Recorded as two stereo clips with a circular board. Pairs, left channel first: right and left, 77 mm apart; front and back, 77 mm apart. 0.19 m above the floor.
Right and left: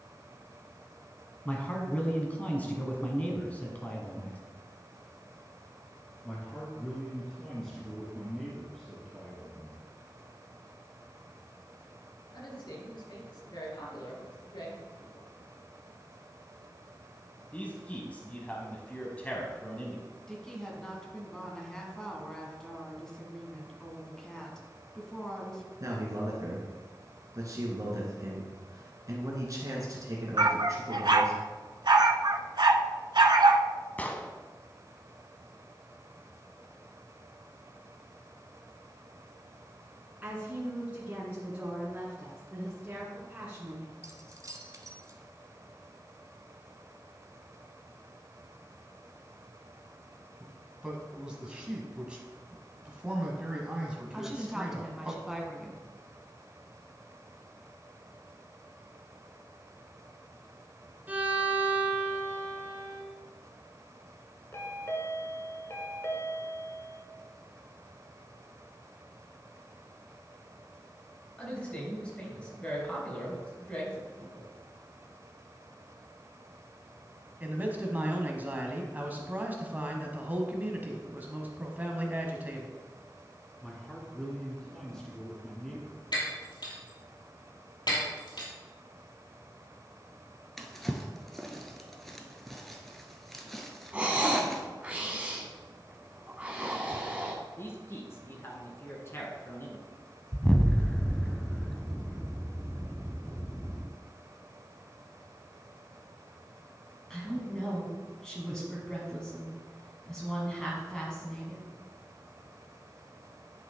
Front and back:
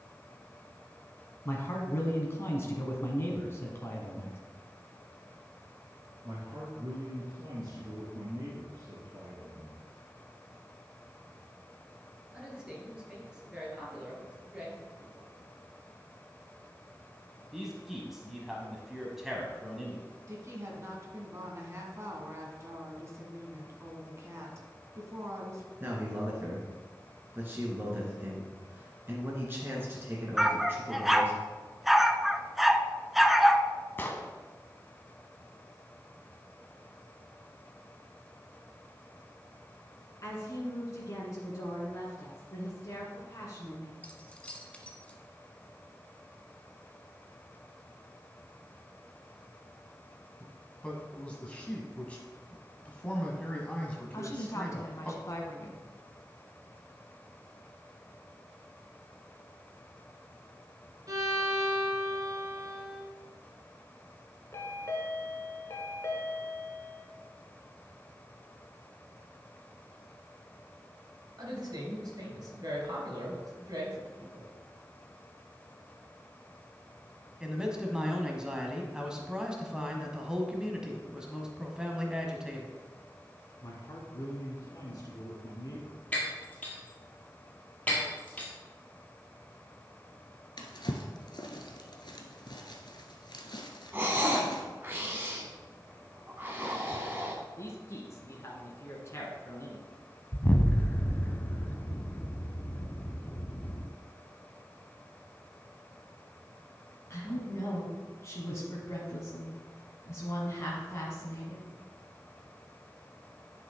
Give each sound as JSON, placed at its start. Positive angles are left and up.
{"t": 1.4, "sound": "a man speaking", "azimuth_deg": -35, "distance_m": 1.6}
{"t": 6.2, "sound": "a man speaking", "azimuth_deg": -175, "distance_m": 2.5}
{"t": 12.3, "sound": "a woman speaking", "azimuth_deg": -105, "distance_m": 3.0}
{"t": 17.5, "sound": "a man speaking", "azimuth_deg": -110, "distance_m": 1.2}
{"t": 20.3, "sound": "a woman speaking", "azimuth_deg": -170, "distance_m": 1.6}
{"t": 25.8, "sound": "a man speaking", "azimuth_deg": 125, "distance_m": 2.5}
{"t": 30.4, "sound": "a dog barking", "azimuth_deg": 95, "distance_m": 0.5}
{"t": 34.0, "sound": "an explosion", "azimuth_deg": -40, "distance_m": 0.8}
{"t": 40.2, "sound": "a woman speaking", "azimuth_deg": 25, "distance_m": 2.5}
{"t": 44.0, "sound": "keys jangling", "azimuth_deg": 65, "distance_m": 1.0}
{"t": 50.4, "sound": "a man speaking", "azimuth_deg": 35, "distance_m": 1.2}
{"t": 54.1, "sound": "a woman speaking", "azimuth_deg": 5, "distance_m": 1.3}
{"t": 61.1, "sound": "a violin", "azimuth_deg": 155, "distance_m": 1.5}
{"t": 64.5, "sound": "a chime", "azimuth_deg": -45, "distance_m": 0.9}
{"t": 71.4, "sound": "a woman speaking", "azimuth_deg": -160, "distance_m": 3.5}
{"t": 77.4, "sound": "a man speaking", "azimuth_deg": 115, "distance_m": 1.1}
{"t": 83.6, "sound": "a man speaking", "azimuth_deg": -10, "distance_m": 2.5}
{"t": 86.1, "sound": "breaking glass", "azimuth_deg": -70, "distance_m": 2.5}
{"t": 90.6, "sound": "a drawer", "azimuth_deg": -5, "distance_m": 1.1}
{"t": 93.9, "sound": "breathing", "azimuth_deg": 150, "distance_m": 1.3}
{"t": 97.6, "sound": "a man speaking", "azimuth_deg": -40, "distance_m": 1.7}
{"t": 100.3, "sound": "an explosion", "azimuth_deg": -25, "distance_m": 0.6}
{"t": 107.1, "sound": "a woman speaking", "azimuth_deg": -15, "distance_m": 1.7}